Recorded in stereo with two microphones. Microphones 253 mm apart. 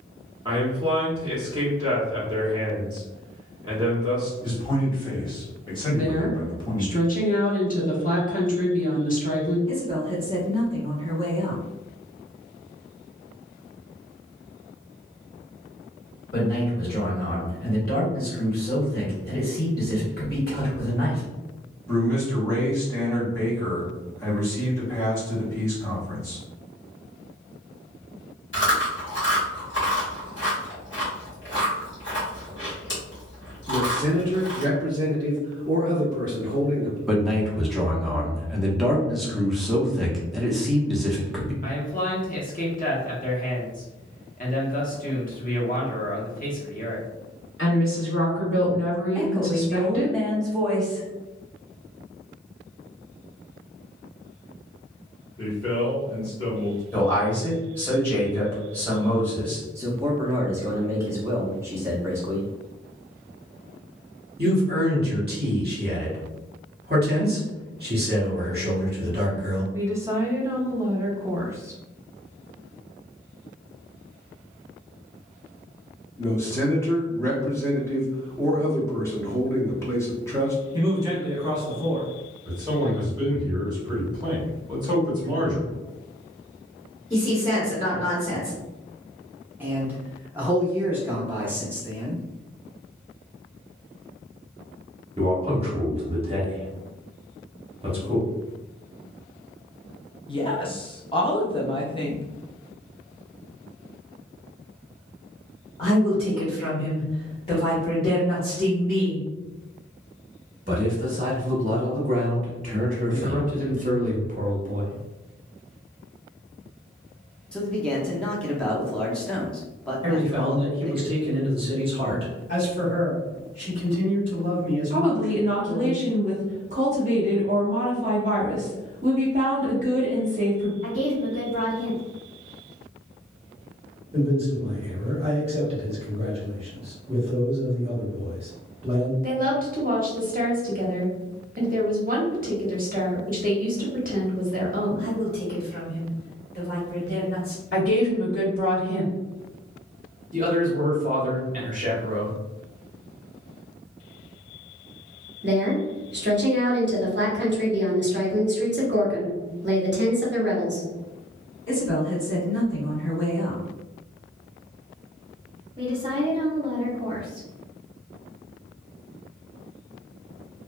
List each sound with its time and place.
0.5 s a man speaking: 15° right (ahead or behind), 0.8 m
4.4 s a man speaking: 20° left (ahead or behind), 1.2 m
5.9 s a woman speaking: 35° left (ahead or behind), 0.8 m
9.7 s a woman speaking: 20° right (ahead or behind), 0.6 m
16.3 s a man speaking: 40° left (ahead or behind), 1.6 m
21.9 s a man speaking: 10° left (ahead or behind), 1.5 m
28.5 s chewing: 50° left (ahead or behind), 1.5 m
33.7 s a man speaking: 15° right (ahead or behind), 1.4 m
37.1 s a man speaking: centre (ahead or behind), 0.6 m
41.6 s a man speaking: 35° left (ahead or behind), 0.8 m
47.6 s a woman speaking: 50° left (ahead or behind), 1.5 m
49.1 s a woman speaking: centre (ahead or behind), 1.1 m
55.4 s a man speaking: 15° left (ahead or behind), 0.9 m
56.9 s a man speaking: 5° left (ahead or behind), 1.3 m
59.8 s a man speaking: 10° right (ahead or behind), 0.6 m
64.4 s a man speaking: 40° right (ahead or behind), 1.0 m
69.7 s a woman speaking: 10° right (ahead or behind), 0.6 m
76.2 s a man speaking: 10° left (ahead or behind), 0.8 m
80.7 s a man speaking: 15° right (ahead or behind), 1.1 m
82.5 s a man speaking: 15° right (ahead or behind), 1.2 m
87.1 s a woman speaking: centre (ahead or behind), 1.2 m
89.6 s a man speaking: 10° right (ahead or behind), 0.6 m
95.2 s a man speaking: 25° right (ahead or behind), 1.0 m
100.3 s a woman speaking: 20° left (ahead or behind), 0.6 m
105.8 s a woman speaking: 20° left (ahead or behind), 1.0 m
110.7 s a man speaking: 30° right (ahead or behind), 0.8 m
113.1 s a man speaking: 30° right (ahead or behind), 0.8 m
117.5 s a man speaking: 5° left (ahead or behind), 0.7 m
120.0 s a man speaking: 20° right (ahead or behind), 0.9 m
122.5 s a man speaking: 40° left (ahead or behind), 1.7 m
124.9 s a woman speaking: 30° right (ahead or behind), 1.1 m
130.8 s a woman speaking: 25° left (ahead or behind), 1.1 m
134.1 s a man speaking: 25° right (ahead or behind), 1.1 m
139.2 s a woman speaking: 35° right (ahead or behind), 0.8 m
144.9 s a woman speaking: 40° left (ahead or behind), 1.6 m
147.7 s a woman speaking: 50° left (ahead or behind), 1.4 m
150.3 s a man speaking: 30° right (ahead or behind), 0.9 m
155.4 s a woman speaking: 45° right (ahead or behind), 0.9 m
161.7 s a woman speaking: 50° left (ahead or behind), 1.6 m
165.8 s a woman speaking: 20° right (ahead or behind), 0.7 m